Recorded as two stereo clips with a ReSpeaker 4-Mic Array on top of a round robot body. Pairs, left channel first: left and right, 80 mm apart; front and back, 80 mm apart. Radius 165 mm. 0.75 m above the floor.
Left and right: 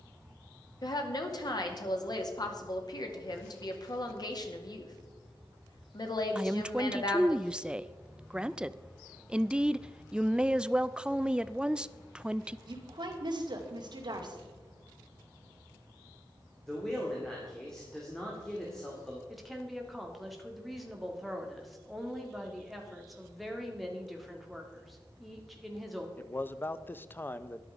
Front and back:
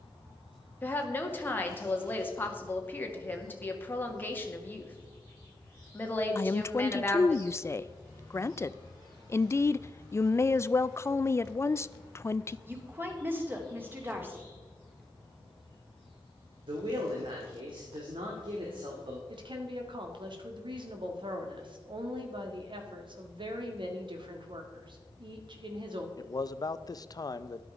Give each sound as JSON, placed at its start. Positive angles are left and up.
{"t": 0.8, "sound": "a woman speaking", "azimuth_deg": 60, "distance_m": 2.0}
{"t": 6.3, "sound": "a woman speaking", "azimuth_deg": -20, "distance_m": 0.5}
{"t": 12.7, "sound": "a woman speaking", "azimuth_deg": -115, "distance_m": 2.5}
{"t": 16.7, "sound": "a man speaking", "azimuth_deg": 175, "distance_m": 2.5}
{"t": 19.3, "sound": "a woman speaking", "azimuth_deg": 180, "distance_m": 2.5}
{"t": 26.2, "sound": "a man speaking", "azimuth_deg": 30, "distance_m": 0.7}